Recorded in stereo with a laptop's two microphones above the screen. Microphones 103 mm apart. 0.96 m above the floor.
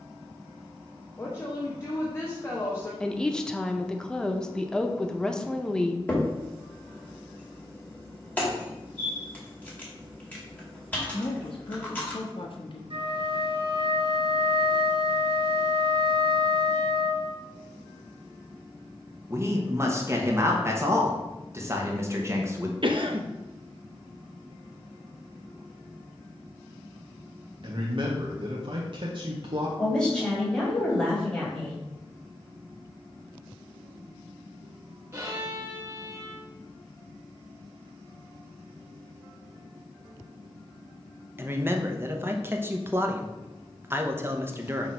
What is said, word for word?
What shall we do with this fellow, sir? And each time at the close, the oak with rustling leaf. That was perfect soap opera. We must get him out, that's all, decided Mister Jenks with... And remember that if I catch you plot... Oh, Miss Channing, now you are laughing at me. And remember that if I catch you plotting, I will tell Mister Durham.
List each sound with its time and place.
1.2 s a woman speaking: 25° left (ahead or behind), 1.3 m
3.0 s a woman speaking: 10° left (ahead or behind), 0.5 m
6.1 s a crack: 15° left (ahead or behind), 2.0 m
11.1 s a woman speaking: 60° left (ahead or behind), 1.0 m
12.9 s a flute: 60° right (ahead or behind), 2 m
19.3 s a man speaking: 25° right (ahead or behind), 1.2 m
22.8 s a cough: 55° right (ahead or behind), 0.8 m
27.6 s a man speaking: 55° right (ahead or behind), 1.0 m
29.8 s a woman speaking: 15° left (ahead or behind), 2.5 m
35.1 s a violin: 25° right (ahead or behind), 1.4 m
41.4 s a man speaking: 20° right (ahead or behind), 0.8 m